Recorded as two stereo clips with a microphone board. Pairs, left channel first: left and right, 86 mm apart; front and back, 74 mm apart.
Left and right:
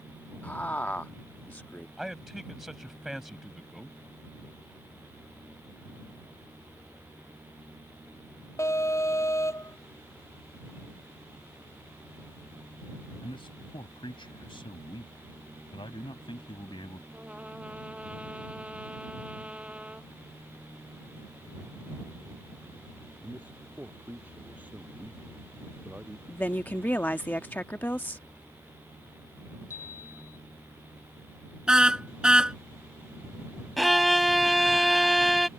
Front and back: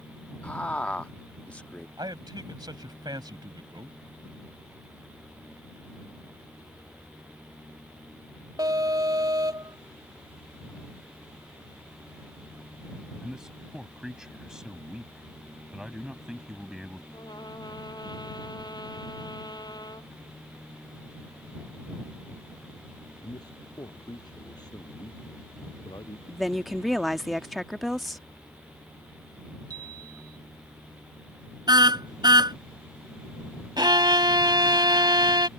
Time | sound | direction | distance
0.4 | a man speaking | 45° left | ?
2.0 | a man speaking | 175° right | ?
8.6 | an alarm | 145° left | ?
13.2 | a man speaking | 100° left | ?
17.1 | a trumpet | 15° right | ?
23.2 | a man speaking | 20° right | ?
26.3 | a woman speaking | 90° left | ?
29.7 | a chime | 145° left | ?
31.7 | a car horn | 170° right | ?
33.8 | a violin | straight behind | ?